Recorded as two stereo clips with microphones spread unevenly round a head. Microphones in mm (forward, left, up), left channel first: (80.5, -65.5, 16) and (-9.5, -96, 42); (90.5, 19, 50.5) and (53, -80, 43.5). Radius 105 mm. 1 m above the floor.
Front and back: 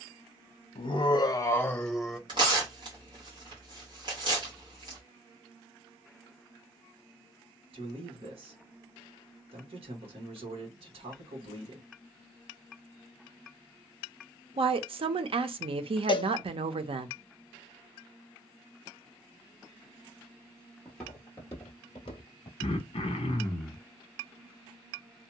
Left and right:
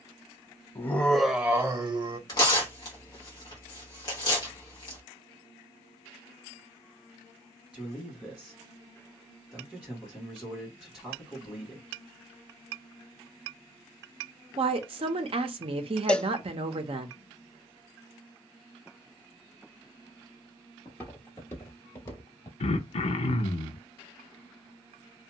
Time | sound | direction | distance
0.8 | laughter | 5° left | 0.6 m
2.3 | tearing paper | 135° left | 0.7 m
7.7 | a man speaking | 170° left | 1.3 m
14.6 | a woman speaking | 135° right | 0.6 m
16.1 | a cowbell | 10° right | 0.5 m
20.9 | footsteps | 130° left | 1.1 m
22.6 | throat clearing | 45° left | 0.5 m